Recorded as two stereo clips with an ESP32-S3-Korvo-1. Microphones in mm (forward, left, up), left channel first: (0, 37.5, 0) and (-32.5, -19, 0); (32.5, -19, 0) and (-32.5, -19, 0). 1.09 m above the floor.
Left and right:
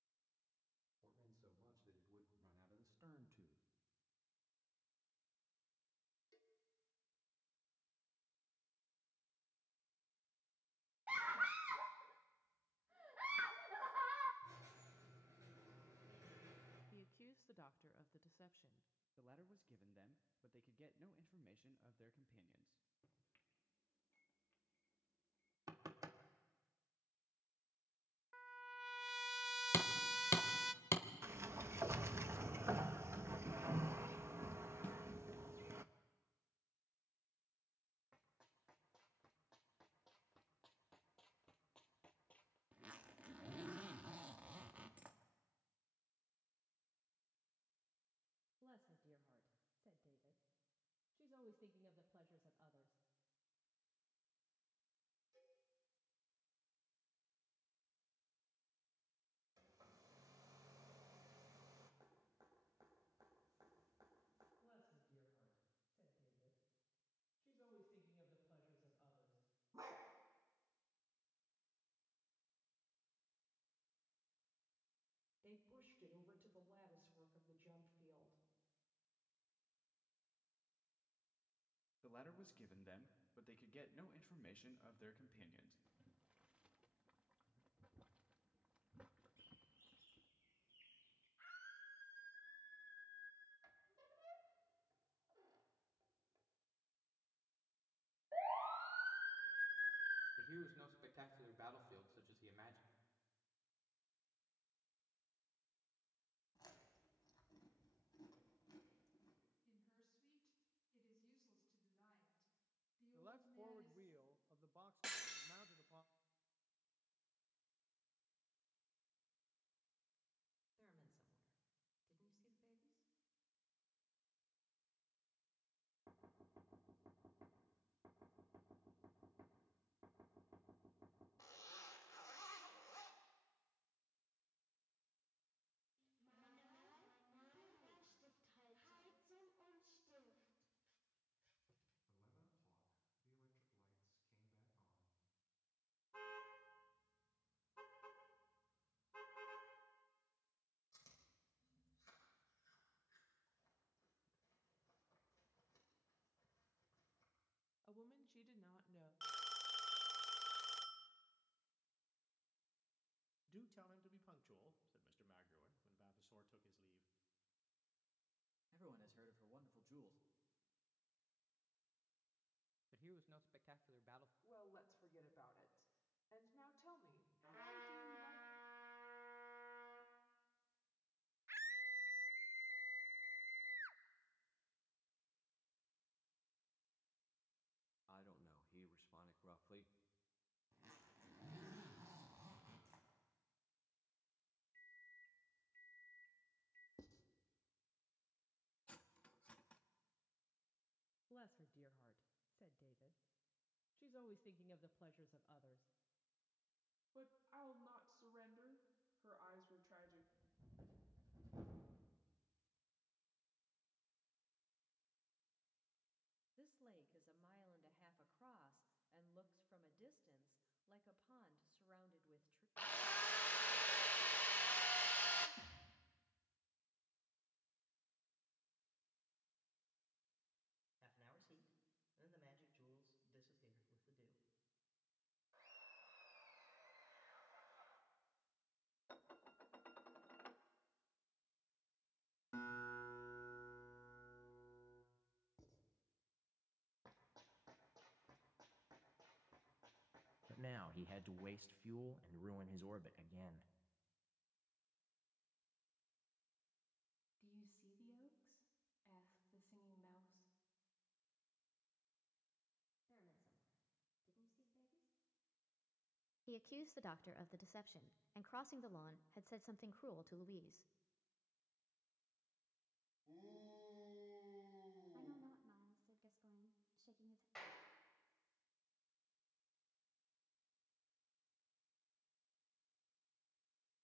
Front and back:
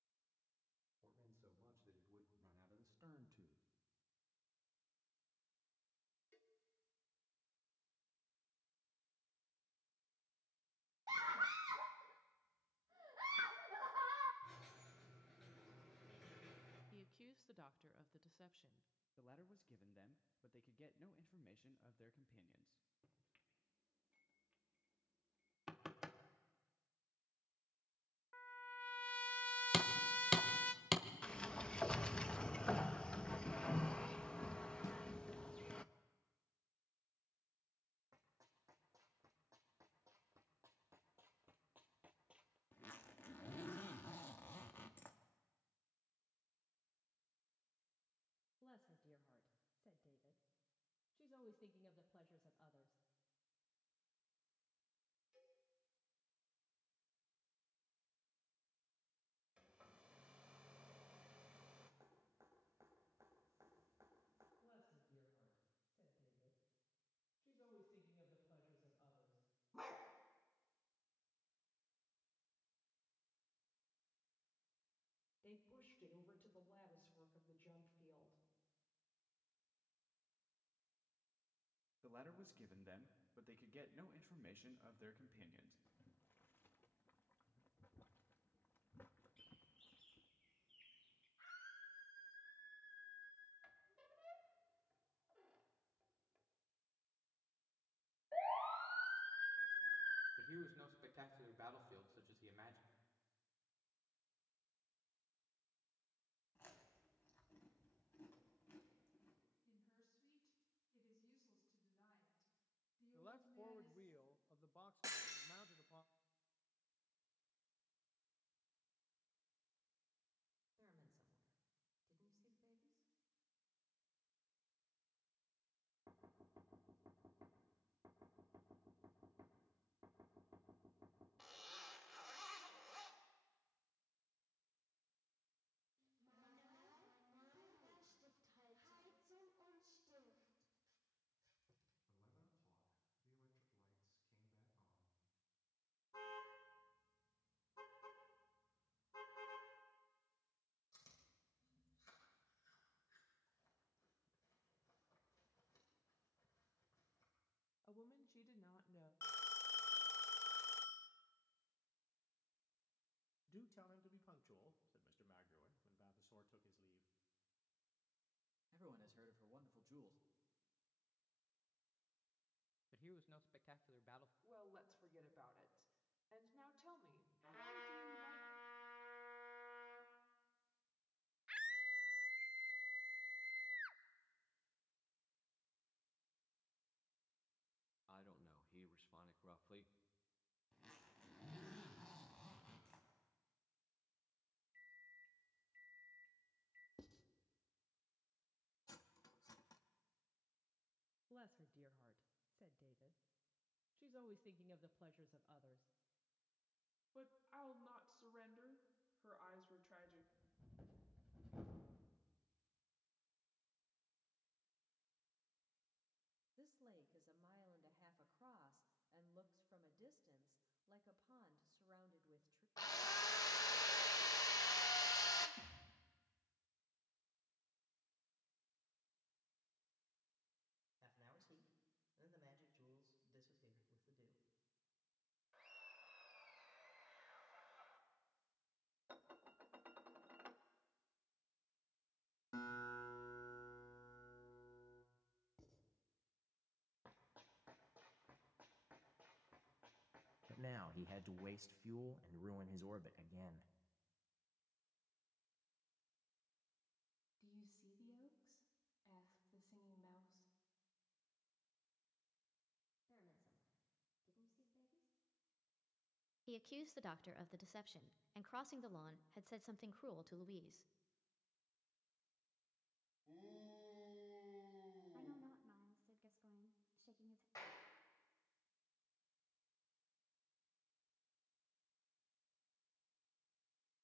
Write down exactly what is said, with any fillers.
And so much that it would run out of the stern tube. He accused the doctor of the deception. The letter was given them, but they could get no information of their companions. Bless her dear heart, said David. She's always thinking of the pleasures of others. Bless her dear heart, said David. She's always thinking of the pleasures of others. They pushed it over to the lattice work of the jump field. The letter was given them, but they could get no information of their companions. But here was no spectacular battlefield such as he imagined. The left forward wheel of the box was mounted upon experiment somewhere. Didn't you speak babies? A woman she did not know. Do tell him to be punctual, said Mister Magruin, when Vavasor took his leave. Everyone has heard of her wonderful jewels. But here was no spectacular battle. Well, let's forget about it. And now tell me, how do you like... I don't know, he responded gruffly. Bless her dear heart, said David. She's always thinking of the pleasures of others. But I'll not surrender. Her eyes were tragic. This lake is a mile and a half across and looks from a distance like a pond surrounded with trees. Half an hour's heat, and then the magic jewels disappear with the dew. Now he had to waste fuel and ruin his orbit again. Do you see the oaks? Asked the singing mouse. Experiment somewhere. Didn't you speak babies? He accused the doctor of the deception, and crossing the lawn, had said something cruel to Louise. I know not, Miles, said Gascoigne, shaking his head.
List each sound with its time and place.
1.0 s a man speaking: 135° right, 3.5 m; by 3.6 s 175° left, 0.7 m
6.3 s a cowbell: 55° left, 1.5 m
11.1 s a scream: 175° left, 0.7 m
14.4 s a squeak: 85° right, 6 m
16.9 s a woman speaking: 100° left, 0.5 m
19.2 s a man speaking: 65° right, 0.5 m
23.0 s a microwave: 110° left, 2 m
25.7 s knocking: 95° right, 0.9 m
28.3 s a trumpet: 35° right, 0.7 m
29.7 s hammering: 90° left, 1.1 m
31.2 s a sliding door: 75° right, 0.6 m
34.8 s a snare drum: straight ahead, 0.8 m
38.1 s running footsteps: 165° left, 3 m; by 42.6 s 110° left, 1.4 m
42.7 s a zipper: 55° right, 1.0 m
48.6 s a woman speaking: 75° right, 1.4 m
55.3 s a cowbell: 100° right, 8.5 m
59.6 s a hair dryer: 110° right, 1.9 m
62.0 s dripping: 140° right, 5.5 m
64.6 s a woman speaking: 15° right, 6.5 m
69.7 s a dog barking: 90° right, 4 m
75.4 s a woman speaking: 60° right, 4 m
82.0 s a man speaking: 130° left, 1.6 m
85.8 s boiling: 50° right, 0.6 m
89.4 s a bird: 80° right, 3 m
91.4 s a scream: 5° left, 7 m
93.6 s a squeak: 105° right, 2 m
98.3 s a siren: 70° right, 7.5 m; by 100.3 s 60° right, 10 m
100.4 s a man speaking: 150° right, 3 m
106.5 s chewing: 55° left, 3 m
109.7 s a woman speaking: 20° right, 9.5 m
113.1 s a man speaking: 65° right, 0.7 m
115.0 s breaking glass: 160° left, 4 m
120.8 s a woman speaking: 155° left, 4 m
126.1 s knocking: 155° right, 3 m
131.4 s a zipper: 95° left, 3 m
136.0 s a cupboard door: 175° left, 3.5 m
142.1 s a man speaking: 5° left, 9 m
146.1 s a car horn: 10° right, 4 m
150.9 s chewing: 20° left, 6.5 m
157.8 s a woman speaking: 30° right, 1.2 m
159.2 s a phone ringing: 30° right, 0.5 m
163.5 s a man speaking: 35° right, 1.3 m
168.7 s a man speaking: 155° right, 1.7 m
172.9 s a man speaking: 65° right, 0.6 m
174.4 s a woman speaking: 105° left, 2 m
177.4 s a trumpet: 70° right, 5 m
181.5 s a scream: 115° right, 0.5 m
188.1 s a man speaking: 55° left, 0.9 m
190.7 s a zipper: 75° right, 3.5 m
194.7 s a microwave: 115° left, 1.7 m
197.0 s writing: 95° left, 1.0 m
198.9 s cutlery clinking: 10° right, 0.8 m
201.3 s a woman speaking: 120° left, 0.6 m
207.2 s a woman speaking: 100° right, 1.7 m
210.0 s breathing: 100° right, 5.5 m
216.6 s a woman speaking: 170° left, 1.4 m
222.8 s a drill: straight ahead, 1.2 m
225.6 s a thud: 30° left, 7 m
231.0 s a man speaking: 175° left, 3.5 m
235.5 s laughter: 95° right, 4.5 m
239.1 s dishes clattering: 120° left, 0.7 m
242.5 s a guitar: 10° left, 2.5 m
245.6 s writing: 85° left, 3 m
247.1 s running footsteps: 120° right, 2.5 m; by 251.5 s 115° right, 6.5 m
250.5 s a man speaking: 170° right, 0.6 m
257.4 s a woman speaking: 5° left, 2.5 m
263.1 s a woman speaking: 20° left, 3 m
266.5 s a woman speaking: 95° left, 0.6 m
273.3 s a shout: 105° right, 7 m
275.1 s a woman speaking: 125° right, 1.7 m
277.6 s a clap: 25° right, 6 m